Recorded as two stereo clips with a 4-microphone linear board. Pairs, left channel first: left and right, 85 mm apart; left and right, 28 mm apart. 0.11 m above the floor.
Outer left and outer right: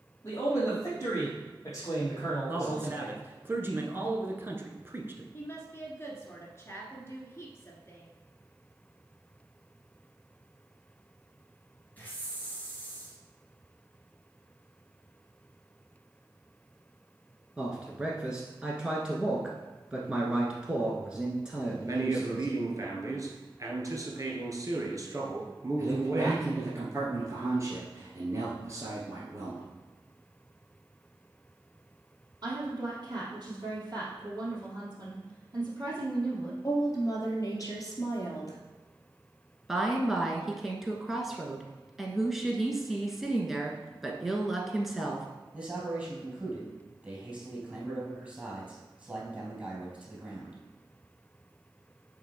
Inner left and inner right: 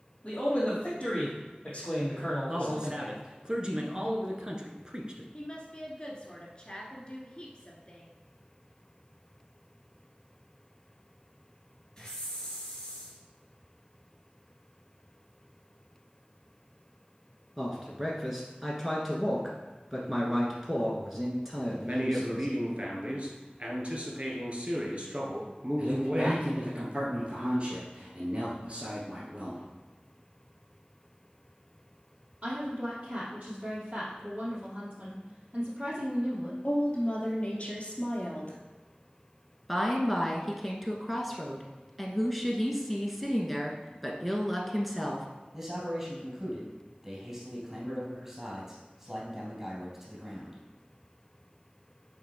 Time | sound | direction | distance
0.2 | a man speaking | 35° left (ahead or behind) | 3 m
2.5 | a man speaking | 25° right (ahead or behind) | 1.1 m
5.3 | a woman speaking | 30° left (ahead or behind) | 1.6 m
12.0 | a hiss | 20° left (ahead or behind) | 2.5 m
17.6 | a man speaking | 10° right (ahead or behind) | 1.2 m
21.9 | a man speaking | 40° right (ahead or behind) | 1.8 m
25.8 | a man speaking | 35° right (ahead or behind) | 1.7 m
32.4 | a woman speaking | 50° right (ahead or behind) | 3 m
36.6 | a woman speaking | 40° left (ahead or behind) | 2 m
39.7 | a woman speaking | 5° right (ahead or behind) | 1.1 m
45.5 | a man speaking | 15° right (ahead or behind) | 3 m